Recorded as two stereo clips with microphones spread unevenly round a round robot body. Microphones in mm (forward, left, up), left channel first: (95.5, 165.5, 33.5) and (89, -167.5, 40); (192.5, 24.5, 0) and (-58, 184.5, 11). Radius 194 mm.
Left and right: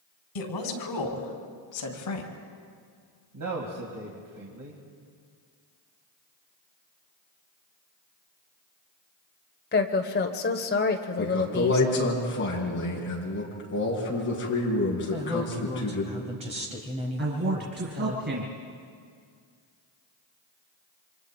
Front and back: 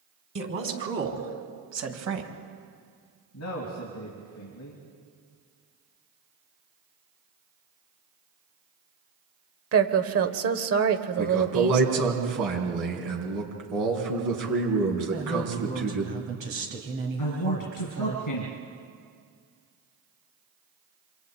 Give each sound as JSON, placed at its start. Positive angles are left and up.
{"t": 0.3, "sound": "a woman speaking", "azimuth_deg": 100, "distance_m": 3.5}
{"t": 3.3, "sound": "a man speaking", "azimuth_deg": -75, "distance_m": 2.5}
{"t": 9.7, "sound": "a woman speaking", "azimuth_deg": 135, "distance_m": 1.2}
{"t": 11.2, "sound": "a man speaking", "azimuth_deg": 150, "distance_m": 3.5}
{"t": 15.1, "sound": "a woman speaking", "azimuth_deg": -165, "distance_m": 2.5}
{"t": 17.2, "sound": "a man speaking", "azimuth_deg": -40, "distance_m": 3.0}